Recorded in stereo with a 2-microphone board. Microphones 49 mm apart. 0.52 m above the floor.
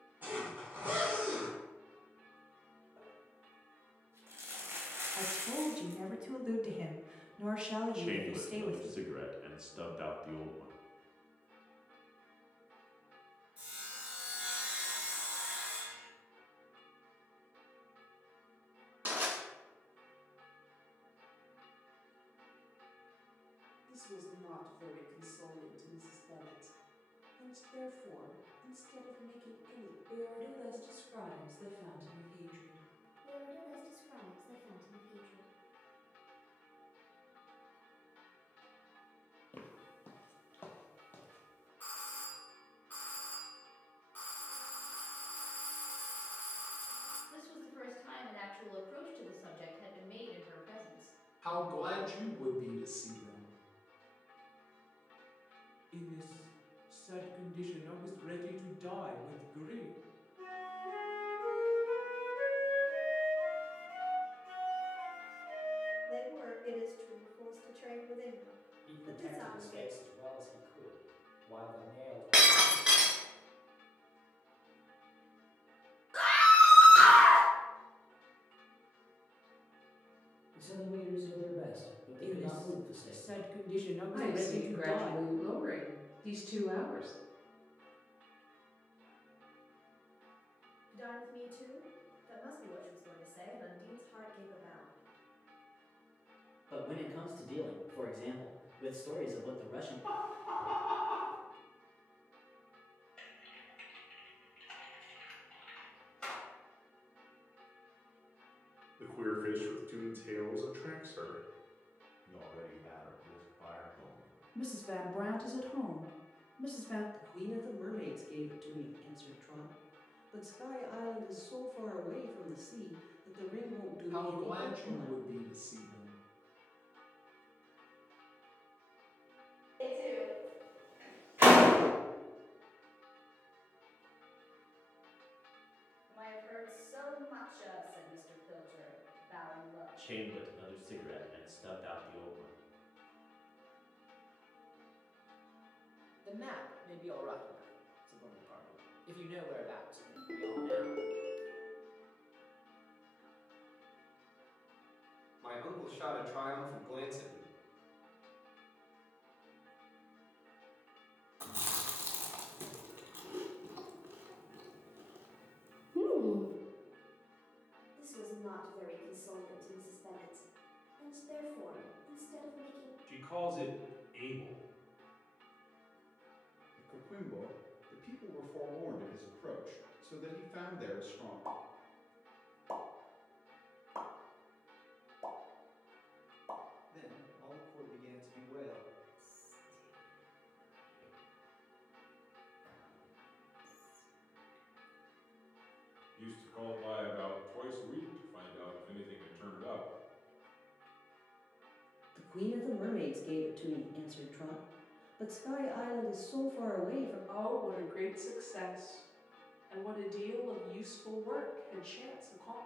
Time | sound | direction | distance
0.2 | a zipper | 35° right (ahead or behind) | 1.5 m
3.0 | crumpling | 60° right (ahead or behind) | 1.0 m
5.2 | a woman speaking | 15° right (ahead or behind) | 0.7 m
7.9 | a man speaking | 15° right (ahead or behind) | 0.6 m
13.6 | sawing | 25° right (ahead or behind) | 1.3 m
19.1 | crushing | 35° right (ahead or behind) | 1.4 m
23.9 | a woman speaking | centre (ahead or behind) | 1.9 m
30.1 | a woman speaking | 40° right (ahead or behind) | 1.1 m
33.2 | a woman speaking | 20° right (ahead or behind) | 1.3 m
39.5 | footsteps | 40° left (ahead or behind) | 0.7 m
41.8 | a doorbell | 40° left (ahead or behind) | 1.6 m
47.3 | a woman speaking | 35° left (ahead or behind) | 1.4 m
51.4 | a woman speaking | 15° left (ahead or behind) | 1.5 m
55.9 | a woman speaking | 10° right (ahead or behind) | 1.1 m
60.4 | a flute | 25° right (ahead or behind) | 2.0 m
66.1 | a woman speaking | centre (ahead or behind) | 1.1 m
68.9 | a man speaking | 5° left (ahead or behind) | 1.3 m
72.3 | breaking glass | 15° right (ahead or behind) | 1.1 m
76.1 | a scream | 15° left (ahead or behind) | 0.9 m
80.5 | a man speaking | 25° left (ahead or behind) | 1.0 m
82.2 | a woman speaking | 20° left (ahead or behind) | 0.7 m
84.1 | a woman speaking | 5° left (ahead or behind) | 1.2 m
90.9 | a woman speaking | 35° left (ahead or behind) | 1.6 m
96.7 | a man speaking | 15° left (ahead or behind) | 1.8 m
100.0 | laughter | 25° left (ahead or behind) | 1.0 m
103.2 | typing on a keyboard | 20° left (ahead or behind) | 1.5 m
109.0 | a man speaking | 40° right (ahead or behind) | 0.8 m
112.2 | a man speaking | 30° left (ahead or behind) | 1.3 m
114.5 | a woman speaking | 20° left (ahead or behind) | 0.7 m
117.1 | a woman speaking | 5° right (ahead or behind) | 1.0 m
124.1 | a woman speaking | 25° right (ahead or behind) | 0.8 m
129.8 | a door slam | 50° right (ahead or behind) | 1.1 m
136.1 | a woman speaking | 45° right (ahead or behind) | 1.5 m
140.0 | a man speaking | 5° right (ahead or behind) | 1.2 m
146.2 | a man speaking | 25° right (ahead or behind) | 0.7 m
150.2 | a ringtone | 25° right (ahead or behind) | 0.5 m
155.4 | a man speaking | 5° left (ahead or behind) | 1.2 m
161.4 | chewing | 50° right (ahead or behind) | 0.5 m
168.0 | a woman speaking | 25° right (ahead or behind) | 1.3 m
173.1 | a man speaking | 10° left (ahead or behind) | 1.8 m
176.8 | a man speaking | 25° left (ahead or behind) | 0.8 m
181.4 | a pop | 70° right (ahead or behind) | 1.0 m
186.9 | a man speaking | 10° right (ahead or behind) | 1.0 m
189.2 | whispering | 50° right (ahead or behind) | 1.4 m
196.2 | a man speaking | 25° left (ahead or behind) | 1.7 m
202.2 | a woman speaking | 15° left (ahead or behind) | 0.8 m
207.3 | a woman speaking | 15° left (ahead or behind) | 1.6 m